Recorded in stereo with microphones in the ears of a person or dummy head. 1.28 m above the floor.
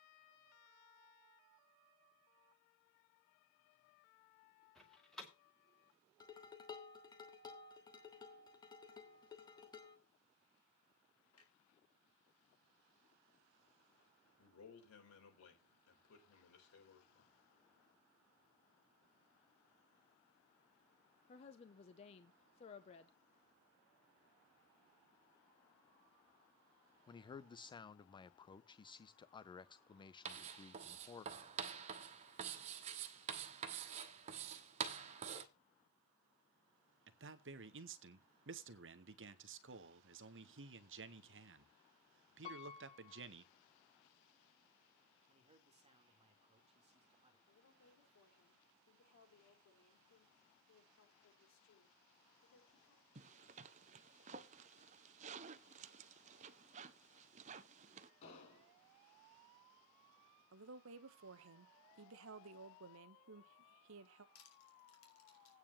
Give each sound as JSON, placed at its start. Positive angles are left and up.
{"t": 4.8, "sound": "a door slam", "side_deg": 0, "distance_m": 2.5}
{"t": 6.2, "sound": "dishes clattering", "side_deg": 20, "distance_m": 1.4}
{"t": 11.3, "sound": "a clunk", "side_deg": 80, "distance_m": 3.5}
{"t": 14.4, "sound": "a man speaking", "side_deg": 85, "distance_m": 4.0}
{"t": 21.3, "sound": "a woman speaking", "side_deg": 35, "distance_m": 0.8}
{"t": 27.1, "sound": "a man speaking", "side_deg": 20, "distance_m": 0.7}
{"t": 30.2, "sound": "writing", "side_deg": -35, "distance_m": 1.0}
{"t": 37.1, "sound": "a man speaking", "side_deg": -50, "distance_m": 0.8}
{"t": 42.4, "sound": "a piano", "side_deg": 40, "distance_m": 1.1}
{"t": 45.3, "sound": "a man speaking", "side_deg": -30, "distance_m": 2.0}
{"t": 47.5, "sound": "a woman speaking", "side_deg": 75, "distance_m": 3.5}
{"t": 53.1, "sound": "a zipper", "side_deg": -40, "distance_m": 0.6}
{"t": 58.2, "sound": "an explosion", "side_deg": 40, "distance_m": 4.0}
{"t": 60.5, "sound": "a woman speaking", "side_deg": -70, "distance_m": 1.0}
{"t": 64.3, "sound": "crushing", "side_deg": 85, "distance_m": 3.0}